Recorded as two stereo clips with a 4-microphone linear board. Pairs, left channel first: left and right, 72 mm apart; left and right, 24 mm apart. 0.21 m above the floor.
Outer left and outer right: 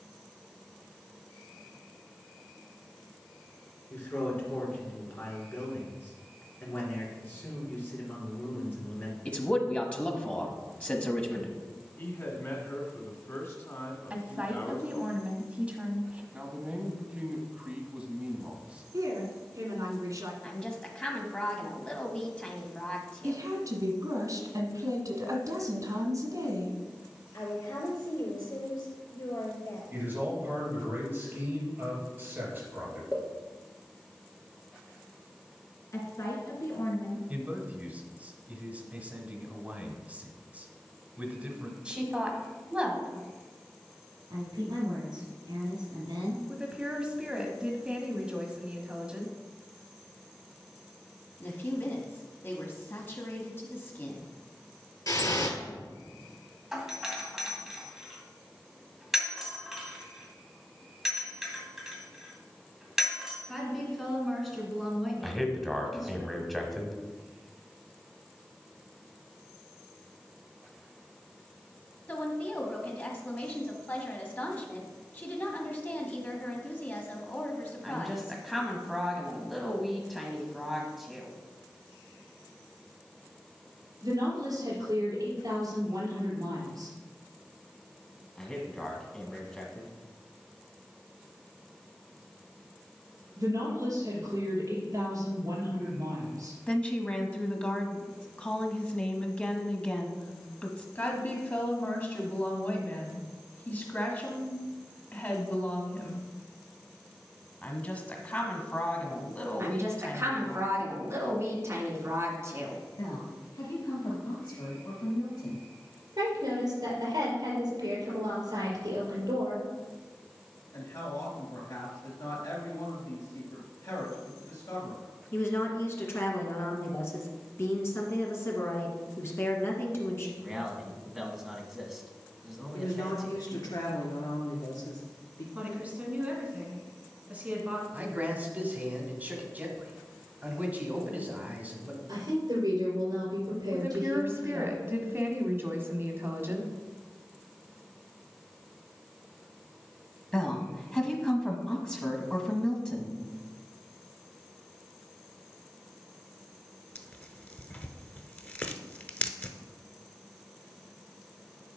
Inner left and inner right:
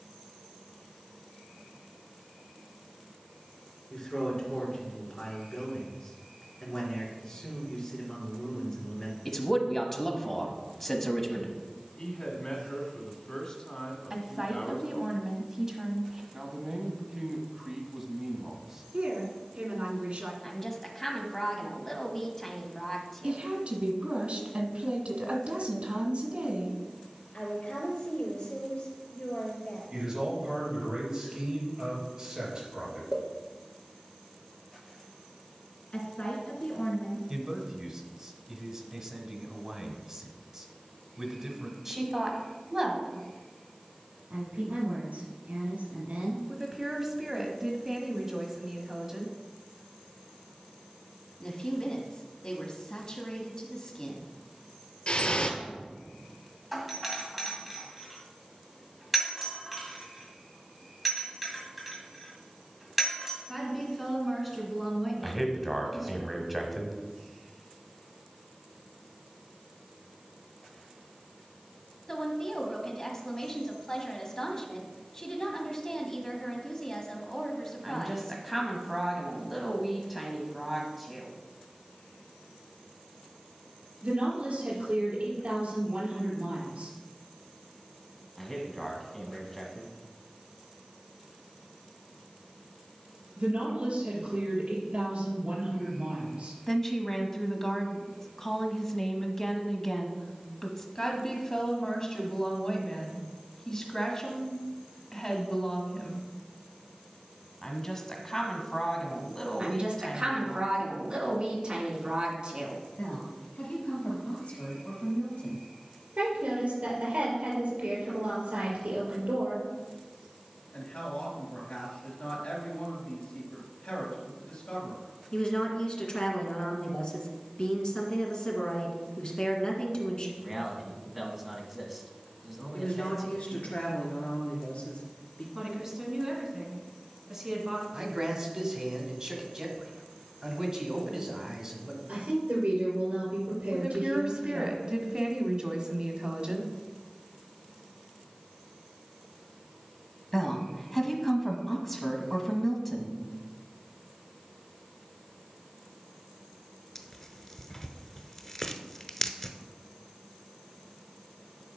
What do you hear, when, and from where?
3.9 s a man speaking: 25° left (ahead or behind), 3 m
9.2 s a man speaking: 15° left (ahead or behind), 1.1 m
12.0 s a man speaking: 40° left (ahead or behind), 1.9 m
14.1 s a woman speaking: 20° right (ahead or behind), 1.4 m
16.3 s a man speaking: 15° right (ahead or behind), 1.2 m
18.9 s a woman speaking: 50° right (ahead or behind), 2.0 m
20.4 s a woman speaking: 15° left (ahead or behind), 1.1 m
23.2 s a woman speaking: 55° right (ahead or behind), 1.8 m
27.3 s a woman speaking: 60° left (ahead or behind), 3.5 m
29.9 s a man speaking: 25° right (ahead or behind), 3.5 m
33.1 s a pop: 15° right (ahead or behind), 1.8 m
35.9 s a woman speaking: 50° left (ahead or behind), 3 m
37.3 s a man speaking: 20° right (ahead or behind), 1.4 m
41.9 s a woman speaking: 15° right (ahead or behind), 1.4 m
44.3 s a woman speaking: 75° right (ahead or behind), 4 m
46.5 s a woman speaking: 15° right (ahead or behind), 1.5 m
51.4 s a woman speaking: 35° left (ahead or behind), 1.1 m
55.1 s dripping: 55° left (ahead or behind), 1.0 m
56.7 s a doorbell: 5° right (ahead or behind), 2 m
63.5 s a woman speaking: centre (ahead or behind), 2.5 m
65.2 s a man speaking: centre (ahead or behind), 1.3 m
72.1 s a woman speaking: 25° left (ahead or behind), 1.6 m
77.8 s a woman speaking: centre (ahead or behind), 1.1 m
84.0 s a woman speaking: 60° right (ahead or behind), 3.5 m
88.4 s a man speaking: 10° left (ahead or behind), 1.2 m
93.4 s a woman speaking: 50° right (ahead or behind), 4 m
96.7 s a woman speaking: 15° left (ahead or behind), 1.2 m
101.0 s a woman speaking: 25° left (ahead or behind), 1.7 m
107.6 s a woman speaking: 20° left (ahead or behind), 1.4 m
109.6 s a woman speaking: 40° right (ahead or behind), 2 m
113.0 s a woman speaking: 65° left (ahead or behind), 3.5 m
116.2 s a woman speaking: 65° right (ahead or behind), 4 m
120.7 s a man speaking: 60° left (ahead or behind), 4 m
125.3 s a woman speaking: 35° left (ahead or behind), 1.8 m
130.4 s a man speaking: centre (ahead or behind), 1.7 m
132.7 s a woman speaking: 65° left (ahead or behind), 2.5 m
135.6 s a woman speaking: 20° right (ahead or behind), 2.5 m
137.9 s a man speaking: 25° right (ahead or behind), 1.6 m
142.1 s a woman speaking: 65° right (ahead or behind), 4 m
143.7 s a woman speaking: 35° right (ahead or behind), 1.2 m
150.3 s a woman speaking: 10° left (ahead or behind), 1.2 m
156.9 s tearing paper: 25° left (ahead or behind), 0.7 m